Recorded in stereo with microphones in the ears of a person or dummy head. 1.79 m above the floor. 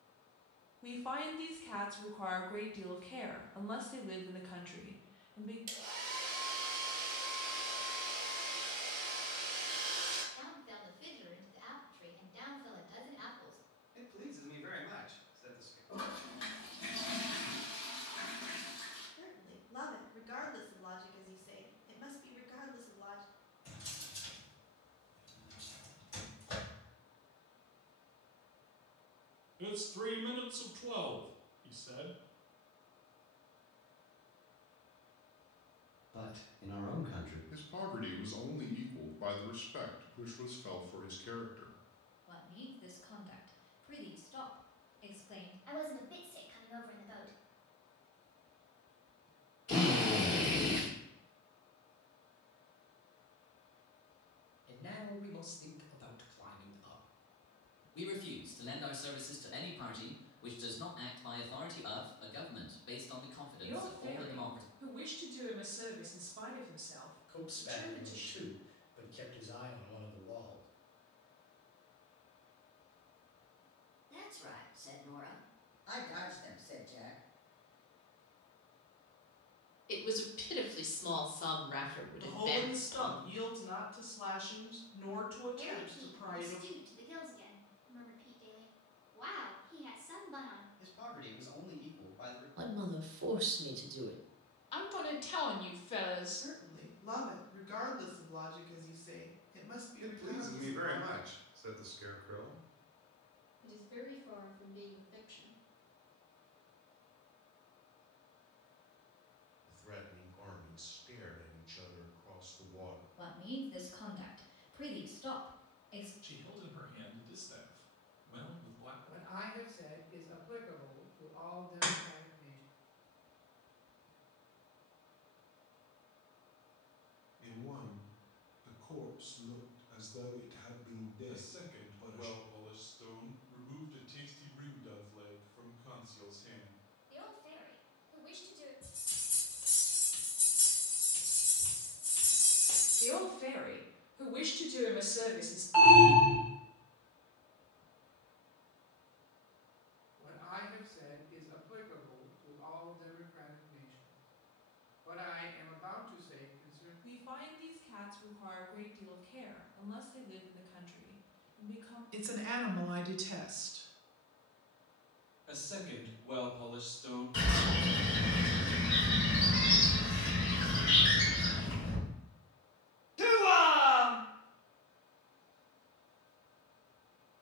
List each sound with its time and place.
0.8 s a woman speaking: 5° left (ahead or behind), 0.5 m
5.7 s a hair dryer: 50° right (ahead or behind), 0.6 m
10.3 s a woman speaking: 50° left (ahead or behind), 1.5 m
13.9 s a man speaking: 60° left (ahead or behind), 1.7 m
15.9 s a toilet flushing: 60° left (ahead or behind), 1.0 m
19.2 s a woman speaking: 40° left (ahead or behind), 0.6 m
23.6 s a drawer: 50° left (ahead or behind), 1.8 m
29.6 s a man speaking: 55° right (ahead or behind), 0.6 m
36.1 s a man speaking: 40° left (ahead or behind), 0.8 m
37.5 s a man speaking: 40° left (ahead or behind), 0.5 m
42.3 s a woman speaking: 40° left (ahead or behind), 0.6 m
45.7 s a woman speaking: 10° left (ahead or behind), 1.0 m
49.7 s a drill: 35° left (ahead or behind), 1.3 m
54.7 s a man speaking: 60° left (ahead or behind), 1.0 m
58.0 s a man speaking: 60° left (ahead or behind), 0.9 m
63.6 s a man speaking: 30° right (ahead or behind), 0.5 m
67.3 s a man speaking: 70° left (ahead or behind), 1.6 m
74.1 s a woman speaking: 5° left (ahead or behind), 0.7 m
75.9 s a woman speaking: 60° left (ahead or behind), 1.1 m
79.9 s a woman speaking: 45° left (ahead or behind), 0.7 m
82.2 s a woman speaking: 40° left (ahead or behind), 1.7 m
85.6 s a woman speaking: 5° left (ahead or behind), 0.7 m
90.8 s a man speaking: 55° left (ahead or behind), 1.5 m
92.6 s a man speaking: 70° right (ahead or behind), 0.5 m
94.7 s a woman speaking: 30° left (ahead or behind), 0.6 m
96.4 s a woman speaking: 45° left (ahead or behind), 1.8 m
100.0 s a man speaking: 65° right (ahead or behind), 0.6 m
103.6 s a woman speaking: 70° left (ahead or behind), 1.5 m
109.7 s a man speaking: 5° left (ahead or behind), 0.9 m
113.2 s a woman speaking: 35° left (ahead or behind), 1.2 m
116.2 s a man speaking: 75° left (ahead or behind), 1.5 m
119.0 s a man speaking: 50° left (ahead or behind), 1.5 m
121.8 s chopping: 10° left (ahead or behind), 1.3 m
127.4 s a man speaking: 25° left (ahead or behind), 0.9 m
131.3 s a man speaking: 20° left (ahead or behind), 0.8 m
137.1 s a man speaking: 50° left (ahead or behind), 1.4 m
138.8 s a bell: 25° left (ahead or behind), 0.6 m
143.0 s a man speaking: 50° left (ahead or behind), 1.2 m
145.7 s an alarm: centre (ahead or behind), 1.2 m
150.2 s a man speaking: 30° left (ahead or behind), 0.9 m
157.0 s a woman speaking: 75° left (ahead or behind), 0.8 m
162.1 s a woman speaking: 70° right (ahead or behind), 0.6 m
165.5 s a man speaking: 50° left (ahead or behind), 1.3 m
167.3 s a bird: 60° left (ahead or behind), 1.8 m
173.2 s a shout: 35° left (ahead or behind), 0.7 m